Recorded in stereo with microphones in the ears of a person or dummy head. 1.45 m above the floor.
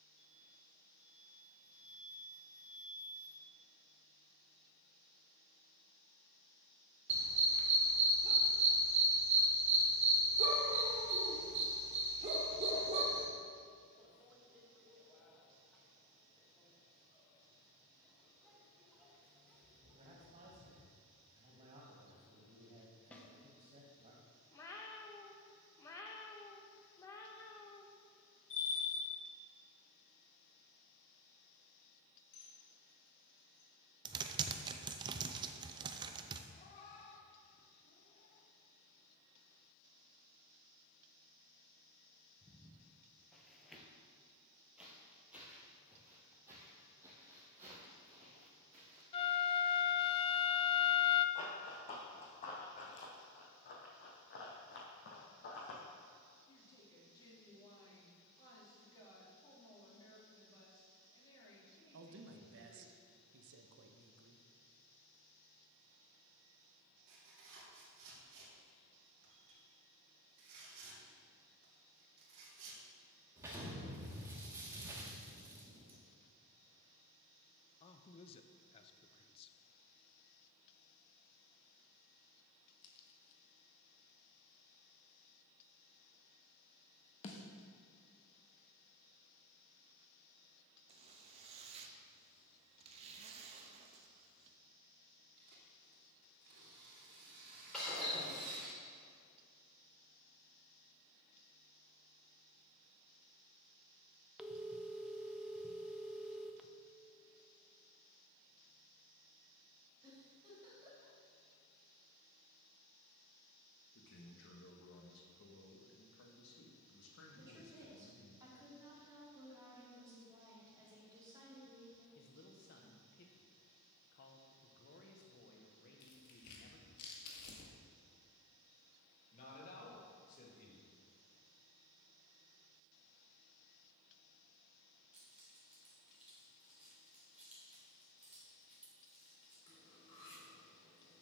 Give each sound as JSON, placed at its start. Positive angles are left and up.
{"t": 0.2, "sound": "an explosion", "side_deg": 60, "distance_m": 1.2}
{"t": 7.1, "sound": "a dog barking", "side_deg": -40, "distance_m": 1.8}
{"t": 14.0, "sound": "a microwave", "side_deg": 0, "distance_m": 2.0}
{"t": 19.8, "sound": "a man speaking", "side_deg": -35, "distance_m": 2.0}
{"t": 23.1, "sound": "a snare drum", "side_deg": 10, "distance_m": 1.3}
{"t": 24.5, "sound": "a cat meowing", "side_deg": 15, "distance_m": 0.7}
{"t": 28.5, "sound": "a bell", "side_deg": 35, "distance_m": 1.1}
{"t": 32.3, "sound": "dishes clattering", "side_deg": 75, "distance_m": 1.9}
{"t": 34.0, "sound": "typing on a keyboard", "side_deg": -25, "distance_m": 0.6}
{"t": 36.5, "sound": "a cat meowing", "side_deg": 35, "distance_m": 1.0}
{"t": 42.4, "sound": "footsteps", "side_deg": 10, "distance_m": 1.5}
{"t": 49.1, "sound": "a flute", "side_deg": 30, "distance_m": 0.5}
{"t": 51.4, "sound": "running footsteps", "side_deg": 35, "distance_m": 3.5}
{"t": 56.5, "sound": "a woman speaking", "side_deg": 20, "distance_m": 3.0}
{"t": 61.9, "sound": "a man speaking", "side_deg": -65, "distance_m": 1.0}
{"t": 67.1, "sound": "tearing paper", "side_deg": -75, "distance_m": 2.5}
{"t": 73.4, "sound": "an explosion", "side_deg": -20, "distance_m": 1.8}
{"t": 77.8, "sound": "a man speaking", "side_deg": 30, "distance_m": 0.6}
{"t": 82.8, "sound": "a crack", "side_deg": 65, "distance_m": 1.0}
{"t": 87.2, "sound": "a snare drum", "side_deg": 35, "distance_m": 1.0}
{"t": 90.9, "sound": "a zipper", "side_deg": -35, "distance_m": 0.9}
{"t": 95.4, "sound": "tearing paper", "side_deg": -75, "distance_m": 2.5}
{"t": 97.7, "sound": "breaking glass", "side_deg": 5, "distance_m": 3.5}
{"t": 104.4, "sound": "a phone ringing", "side_deg": -5, "distance_m": 0.5}
{"t": 110.0, "sound": "a giggle", "side_deg": -20, "distance_m": 4.0}
{"t": 114.0, "sound": "a man speaking", "side_deg": 70, "distance_m": 1.5}
{"t": 117.3, "sound": "a woman speaking", "side_deg": -20, "distance_m": 3.0}
{"t": 122.2, "sound": "a man speaking", "side_deg": 50, "distance_m": 1.3}
{"t": 126.0, "sound": "tearing paper", "side_deg": 55, "distance_m": 1.7}
{"t": 129.3, "sound": "a man speaking", "side_deg": 45, "distance_m": 2.5}
{"t": 135.1, "sound": "keys jangling", "side_deg": -5, "distance_m": 3.0}
{"t": 139.7, "sound": "cutlery clinking", "side_deg": 30, "distance_m": 2.5}